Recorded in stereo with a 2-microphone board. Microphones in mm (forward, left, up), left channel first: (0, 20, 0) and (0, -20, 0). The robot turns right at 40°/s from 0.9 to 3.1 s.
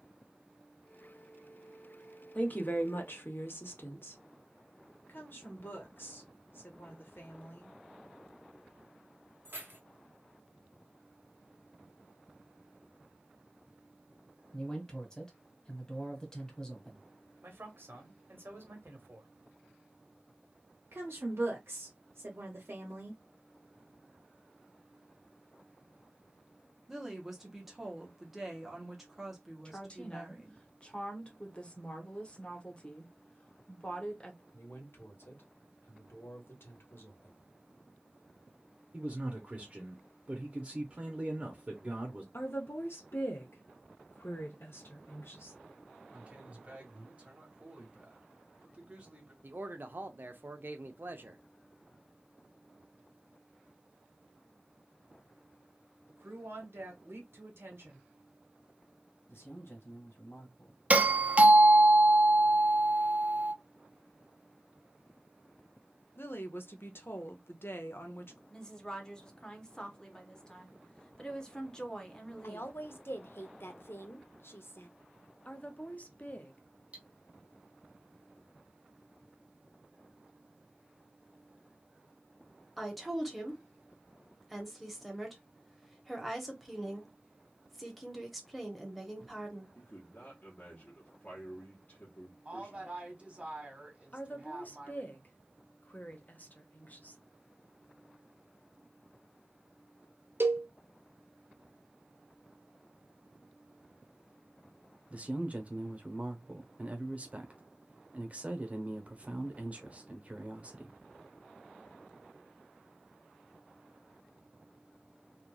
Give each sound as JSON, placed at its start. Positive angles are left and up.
{"t": 2.4, "sound": "a woman speaking", "azimuth_deg": 45, "distance_m": 0.8}
{"t": 5.1, "sound": "a woman speaking", "side_deg": 65, "distance_m": 1.3}
{"t": 9.4, "sound": "keys jangling", "side_deg": -65, "distance_m": 1.4}
{"t": 14.5, "sound": "a man speaking", "side_deg": 15, "distance_m": 1.1}
{"t": 17.4, "sound": "a man speaking", "side_deg": -70, "distance_m": 1.3}
{"t": 20.9, "sound": "a woman speaking", "side_deg": -70, "distance_m": 0.9}
{"t": 26.9, "sound": "a woman speaking", "side_deg": -5, "distance_m": 1.0}
{"t": 29.6, "sound": "a woman speaking", "side_deg": 25, "distance_m": 1.1}
{"t": 34.5, "sound": "a man speaking", "side_deg": 70, "distance_m": 1.1}
{"t": 38.9, "sound": "a man speaking", "side_deg": -30, "distance_m": 0.8}
{"t": 42.3, "sound": "a woman speaking", "side_deg": 75, "distance_m": 0.7}
{"t": 46.1, "sound": "a man speaking", "side_deg": -40, "distance_m": 1.5}
{"t": 49.4, "sound": "a man speaking", "side_deg": -60, "distance_m": 0.6}
{"t": 56.1, "sound": "a woman speaking", "side_deg": -85, "distance_m": 1.3}
{"t": 59.3, "sound": "a man speaking", "side_deg": 65, "distance_m": 1.6}
{"t": 60.9, "sound": "a doorbell", "side_deg": -45, "distance_m": 0.6}
{"t": 66.2, "sound": "a woman speaking", "side_deg": 65, "distance_m": 0.6}
{"t": 68.5, "sound": "a woman speaking", "side_deg": 15, "distance_m": 0.9}
{"t": 72.4, "sound": "a woman speaking", "side_deg": 70, "distance_m": 0.7}
{"t": 75.5, "sound": "a woman speaking", "side_deg": 40, "distance_m": 0.6}
{"t": 76.9, "sound": "cutlery clinking", "side_deg": -30, "distance_m": 1.1}
{"t": 82.8, "sound": "a woman speaking", "side_deg": -5, "distance_m": 1.0}
{"t": 89.8, "sound": "a man speaking", "side_deg": 50, "distance_m": 1.2}
{"t": 92.5, "sound": "a woman speaking", "side_deg": -35, "distance_m": 1.6}
{"t": 94.1, "sound": "a woman speaking", "side_deg": 40, "distance_m": 0.8}
{"t": 100.4, "sound": "a cowbell", "side_deg": -80, "distance_m": 0.6}
{"t": 105.1, "sound": "a man speaking", "side_deg": -30, "distance_m": 0.7}